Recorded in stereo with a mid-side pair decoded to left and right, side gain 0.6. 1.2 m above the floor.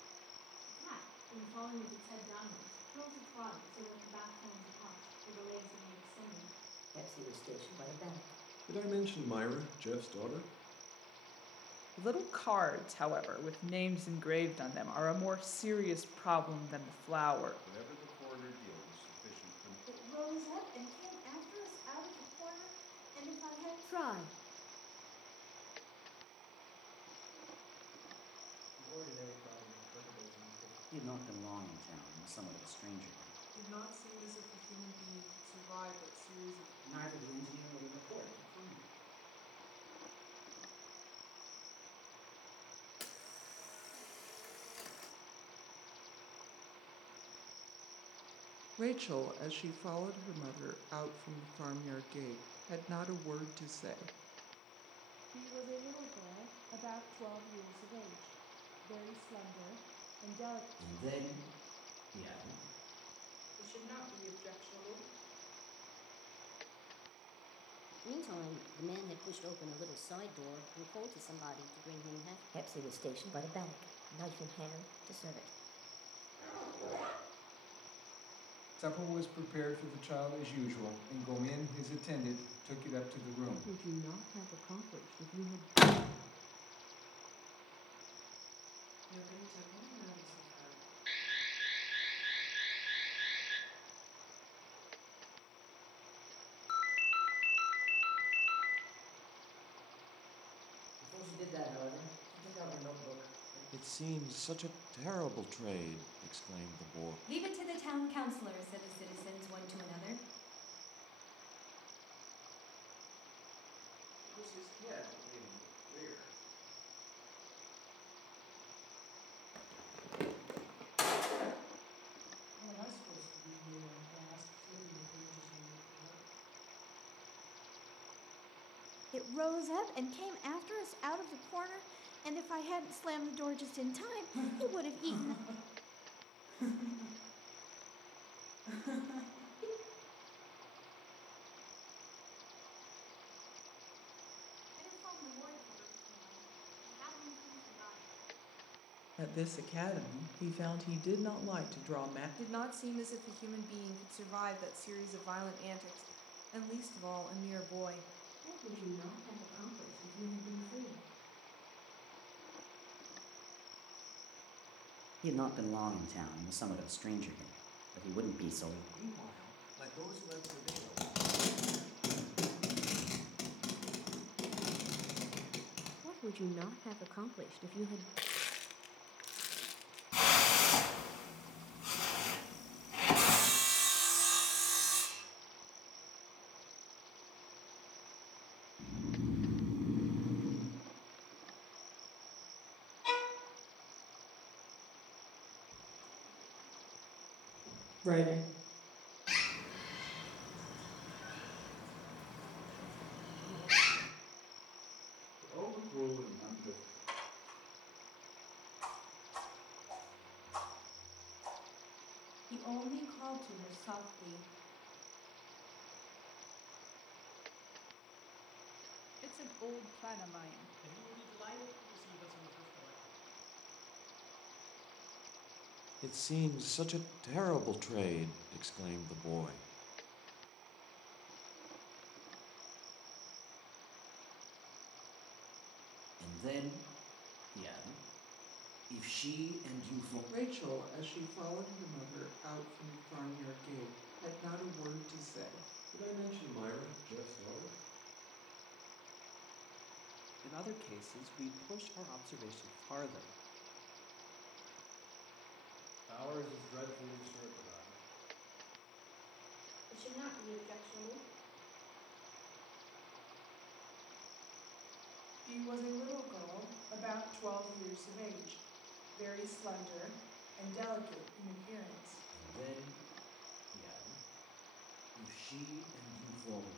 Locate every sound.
0.7 s a woman speaking: 40° right, 3 m
6.9 s a woman speaking: 10° right, 2 m
8.7 s a man speaking: 25° left, 1.1 m
12.0 s a woman speaking: 35° left, 0.6 m
17.6 s a man speaking: 55° left, 1.0 m
19.9 s a woman speaking: 30° right, 4 m
23.8 s a woman speaking: 35° left, 0.5 m
28.8 s a man speaking: 10° right, 1.7 m
30.9 s a man speaking: 5° left, 1.2 m
33.5 s a woman speaking: 45° left, 2 m
36.8 s a man speaking: 60° right, 3 m
43.0 s a camera shutter: 10° left, 1.4 m
48.8 s a woman speaking: 55° right, 0.5 m
55.3 s a woman speaking: 65° right, 0.6 m
60.8 s a man speaking: 60° right, 1.3 m
63.6 s a woman speaking: 40° left, 3.5 m
68.0 s a woman speaking: 50° left, 0.5 m
72.5 s a woman speaking: 30° right, 0.8 m
76.4 s a zipper: 65° right, 1.9 m
78.8 s a man speaking: 40° left, 1.4 m
83.5 s a woman speaking: 10° right, 0.7 m
85.8 s a door slam: 20° left, 0.6 m
89.1 s a woman speaking: 60° right, 3.5 m
91.1 s an alarm: straight ahead, 1.5 m
96.7 s a ringtone: 45° left, 0.8 m
101.0 s a man speaking: 45° right, 2 m
103.7 s a man speaking: 25° right, 0.6 m
107.3 s a woman speaking: 40° left, 1.7 m
114.3 s a man speaking: 20° right, 3 m
119.5 s crumpling: 55° right, 0.9 m
121.0 s a gunshot: 20° left, 1.5 m
122.5 s a woman speaking: 15° right, 3.5 m
129.1 s a woman speaking: straight ahead, 0.6 m
134.3 s laughter: 20° right, 1.4 m
139.6 s a cowbell: 40° left, 1.5 m
144.8 s a woman speaking: 30° right, 3 m
149.2 s a woman speaking: 50° left, 0.8 m
152.4 s a woman speaking: 55° right, 0.8 m
158.4 s a woman speaking: 50° right, 2.5 m
165.2 s a man speaking: 65° right, 0.8 m
168.9 s a man speaking: 40° left, 1.8 m
170.3 s tape being pulled: 45° left, 1.3 m
176.0 s a woman speaking: 15° right, 0.6 m
178.2 s crushing: 55° left, 0.5 m
180.1 s a whoosh: 65° left, 1.0 m
183.2 s sawing: 45° right, 1.3 m
188.8 s snoring: 35° left, 3 m
193.0 s a violin: 40° left, 1.3 m
195.7 s writing: 35° right, 1.4 m
199.3 s a bird: 40° left, 1.1 m
205.4 s a man speaking: 55° right, 4 m
207.1 s dishes clattering: straight ahead, 2.5 m
208.8 s a whoosh: 20° right, 2 m
212.5 s a woman speaking: 35° left, 1.8 m
219.2 s a woman speaking: 40° left, 0.6 m
220.8 s a man speaking: 40° left, 2.5 m
226.0 s a man speaking: 50° left, 0.6 m
236.2 s a man speaking: 60° right, 1.1 m
240.3 s a woman speaking: 35° right, 2 m
245.9 s a man speaking: 65° right, 1.5 m
250.4 s a man speaking: 25° left, 0.9 m
256.1 s a man speaking: 5° right, 1.8 m
259.9 s a woman speaking: 5° left, 4 m
265.5 s a woman speaking: 20° right, 3 m
272.3 s a man speaking: 10° left, 1.7 m